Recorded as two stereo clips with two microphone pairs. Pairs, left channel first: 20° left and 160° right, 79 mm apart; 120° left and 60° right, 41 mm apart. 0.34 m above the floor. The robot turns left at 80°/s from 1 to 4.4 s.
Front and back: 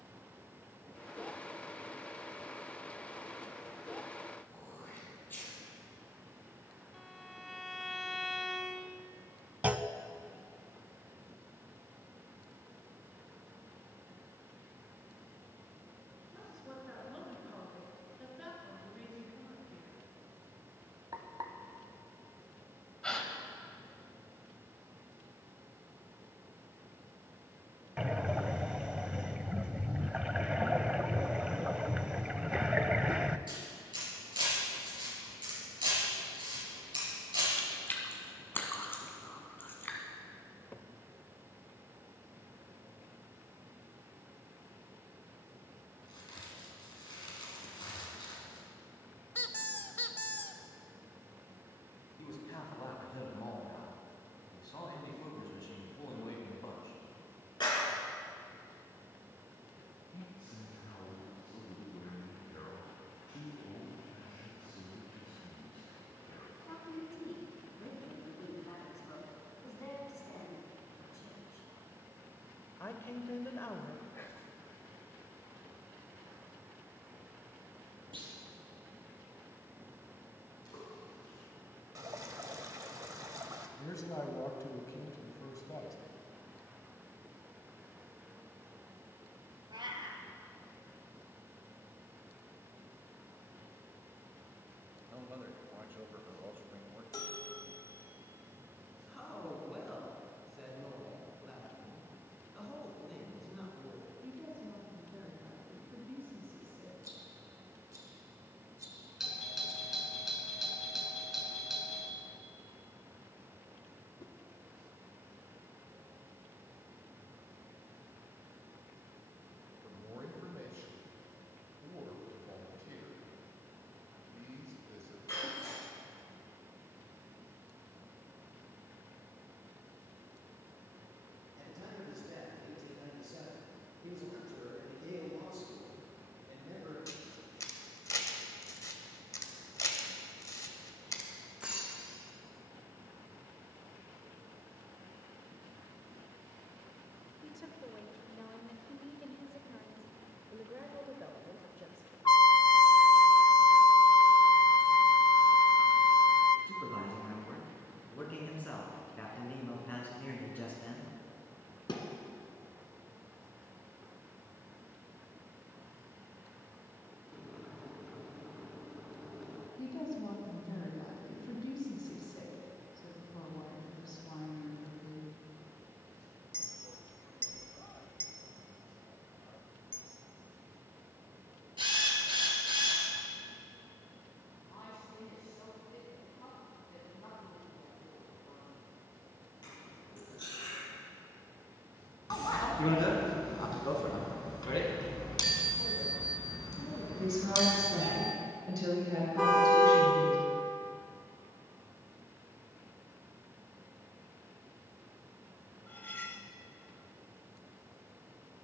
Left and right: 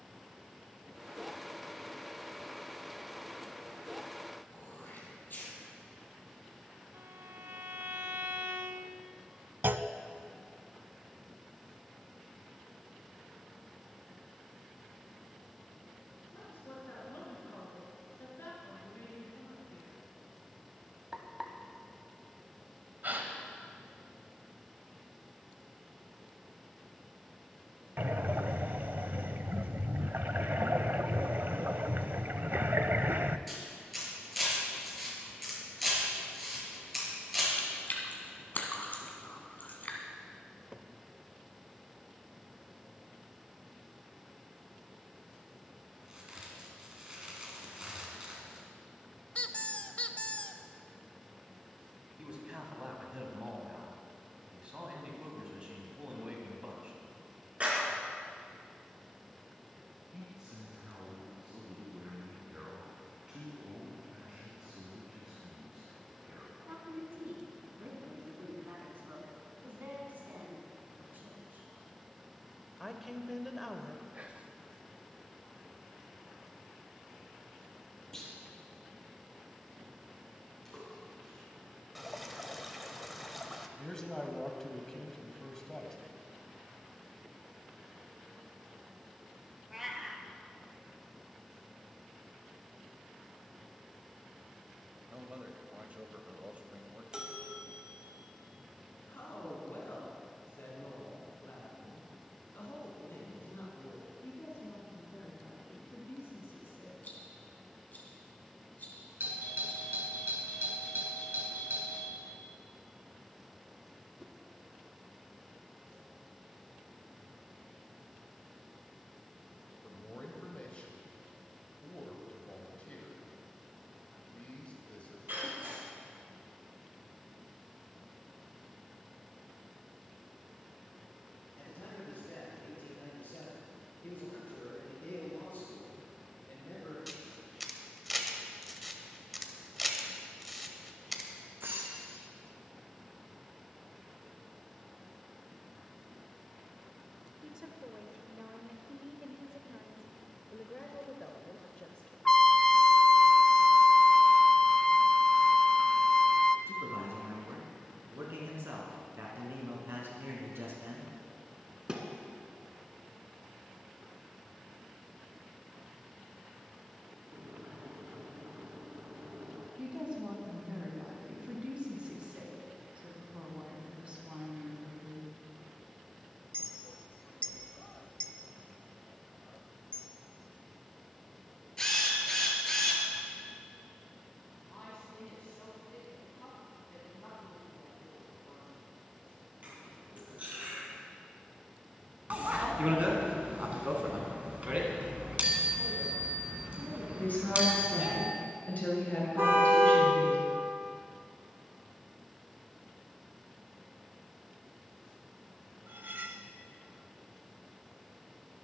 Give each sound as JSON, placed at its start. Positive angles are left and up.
{"t": 4.5, "sound": "throat clearing", "azimuth_deg": 85, "distance_m": 3.0}
{"t": 6.9, "sound": "a violin", "azimuth_deg": -70, "distance_m": 0.6}
{"t": 9.6, "sound": "a clunk", "azimuth_deg": -90, "distance_m": 0.5}
{"t": 16.3, "sound": "a woman speaking", "azimuth_deg": 115, "distance_m": 5.0}
{"t": 21.1, "sound": "frying", "azimuth_deg": -140, "distance_m": 1.4}
{"t": 23.0, "sound": "a gasp", "azimuth_deg": -60, "distance_m": 1.7}
{"t": 28.0, "sound": "breathing", "azimuth_deg": -85, "distance_m": 0.5}
{"t": 33.5, "sound": "a camera shutter", "azimuth_deg": -150, "distance_m": 6.0}
{"t": 37.6, "sound": "chewing", "azimuth_deg": 80, "distance_m": 2.0}
{"t": 40.7, "sound": "a cupboard door", "azimuth_deg": -15, "distance_m": 0.7}
{"t": 46.0, "sound": "a crack", "azimuth_deg": 10, "distance_m": 3.0}
{"t": 49.4, "sound": "a squeak", "azimuth_deg": 75, "distance_m": 0.7}
{"t": 52.2, "sound": "a man speaking", "azimuth_deg": 0, "distance_m": 3.0}
{"t": 57.6, "sound": "a clap", "azimuth_deg": -5, "distance_m": 4.0}
{"t": 60.1, "sound": "a man speaking", "azimuth_deg": 15, "distance_m": 3.0}
{"t": 66.7, "sound": "a woman speaking", "azimuth_deg": -25, "distance_m": 4.0}
{"t": 72.8, "sound": "a woman speaking", "azimuth_deg": 25, "distance_m": 1.0}
{"t": 74.1, "sound": "whispering", "azimuth_deg": -20, "distance_m": 1.4}
{"t": 78.1, "sound": "a clunk", "azimuth_deg": -160, "distance_m": 3.5}
{"t": 80.7, "sound": "a splash", "azimuth_deg": 35, "distance_m": 7.0}
{"t": 82.0, "sound": "dripping", "azimuth_deg": -145, "distance_m": 1.1}
{"t": 83.8, "sound": "a man speaking", "azimuth_deg": 50, "distance_m": 2.0}
{"t": 89.7, "sound": "a cat meowing", "azimuth_deg": -140, "distance_m": 1.4}
{"t": 95.1, "sound": "a man speaking", "azimuth_deg": -105, "distance_m": 1.3}
{"t": 97.1, "sound": "a bell", "azimuth_deg": 5, "distance_m": 1.9}
{"t": 99.1, "sound": "a woman speaking", "azimuth_deg": 110, "distance_m": 4.0}
{"t": 104.2, "sound": "a woman speaking", "azimuth_deg": 135, "distance_m": 4.0}
{"t": 107.0, "sound": "a rattle", "azimuth_deg": 160, "distance_m": 2.5}
{"t": 109.2, "sound": "a doorbell", "azimuth_deg": -75, "distance_m": 4.0}
{"t": 114.2, "sound": "a whoosh", "azimuth_deg": 10, "distance_m": 0.6}
{"t": 119.8, "sound": "a man speaking", "azimuth_deg": 165, "distance_m": 1.9}
{"t": 125.3, "sound": "breaking glass", "azimuth_deg": -25, "distance_m": 6.0}
{"t": 131.6, "sound": "a man speaking", "azimuth_deg": 165, "distance_m": 7.0}
{"t": 137.1, "sound": "a camera shutter", "azimuth_deg": 30, "distance_m": 1.6}
{"t": 141.6, "sound": "breaking glass", "azimuth_deg": -85, "distance_m": 3.5}
{"t": 147.4, "sound": "a woman speaking", "azimuth_deg": -65, "distance_m": 0.9}
{"t": 150.5, "sound": "a woman speaking", "azimuth_deg": 155, "distance_m": 1.0}
{"t": 152.2, "sound": "a trumpet", "azimuth_deg": 45, "distance_m": 0.6}
{"t": 156.7, "sound": "a man speaking", "azimuth_deg": -50, "distance_m": 4.0}
{"t": 161.9, "sound": "a thud", "azimuth_deg": 10, "distance_m": 2.0}
{"t": 167.3, "sound": "boiling", "azimuth_deg": -75, "distance_m": 2.0}
{"t": 169.8, "sound": "a woman speaking", "azimuth_deg": 0, "distance_m": 3.5}
{"t": 176.5, "sound": "a clink", "azimuth_deg": 70, "distance_m": 0.8}
{"t": 181.8, "sound": "a drill", "azimuth_deg": -165, "distance_m": 2.5}
{"t": 184.7, "sound": "a woman speaking", "azimuth_deg": 60, "distance_m": 3.0}
{"t": 189.6, "sound": "cutlery clinking", "azimuth_deg": -5, "distance_m": 6.0}
{"t": 192.3, "sound": "a bicycle bell", "azimuth_deg": -5, "distance_m": 2.0}
{"t": 197.2, "sound": "a woman speaking", "azimuth_deg": 165, "distance_m": 5.5}
{"t": 199.4, "sound": "a car horn", "azimuth_deg": -80, "distance_m": 6.0}
{"t": 205.9, "sound": "cutlery clinking", "azimuth_deg": -45, "distance_m": 0.9}